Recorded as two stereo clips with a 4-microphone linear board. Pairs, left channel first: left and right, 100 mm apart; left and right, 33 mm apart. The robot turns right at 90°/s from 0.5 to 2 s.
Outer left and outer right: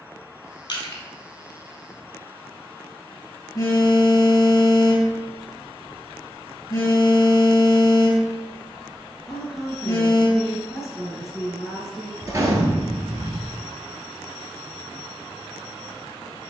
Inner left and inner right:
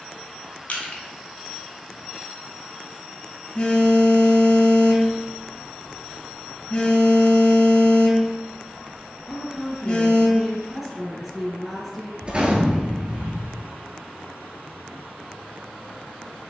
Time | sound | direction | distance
0.7 | crushing | 50° left (ahead or behind) | 1.2 m
3.5 | a phone buzzing | 40° left (ahead or behind) | 1.7 m
9.3 | a woman speaking | 5° right (ahead or behind) | 1.7 m
12.2 | a gunshot | 35° right (ahead or behind) | 0.9 m